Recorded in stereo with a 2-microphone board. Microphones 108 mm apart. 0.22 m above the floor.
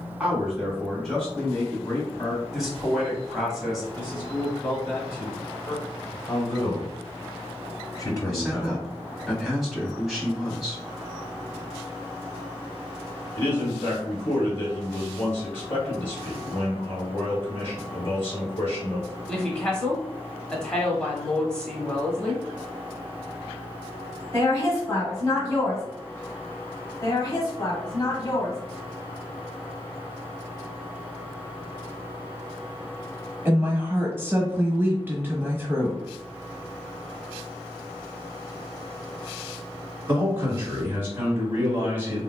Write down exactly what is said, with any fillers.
Ours, therefore, justly make a great part this poetic process. Missus Gould felt that too. How little. I sat up and asked her who she was. It is in fact recorded that he was once expected to speak when on Royal Commission about some question of Liffey Castle, a tale by Lord C. Wellesley. They are his flowers, not yours. They are his flowers, not yours. And my heart suddenly leaped into my throat. The whole country has come to realize it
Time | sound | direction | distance
0.2 | a man speaking | 10° right (ahead or behind) | 1.4 m
2.5 | a man speaking | centre (ahead or behind) | 1.0 m
3.9 | a man speaking | 20° left (ahead or behind) | 1.8 m
6.3 | a man speaking | 35° left (ahead or behind) | 1.1 m
8.2 | a man speaking | centre (ahead or behind) | 1.2 m
13.3 | a man speaking | 20° left (ahead or behind) | 1.4 m
19.3 | a woman speaking | 10° left (ahead or behind) | 1.0 m
24.3 | a woman speaking | 30° left (ahead or behind) | 1.4 m
27.0 | a woman speaking | 35° left (ahead or behind) | 1.1 m
33.5 | a woman speaking | 20° right (ahead or behind) | 1.0 m
40.1 | a man speaking | 20° right (ahead or behind) | 1.5 m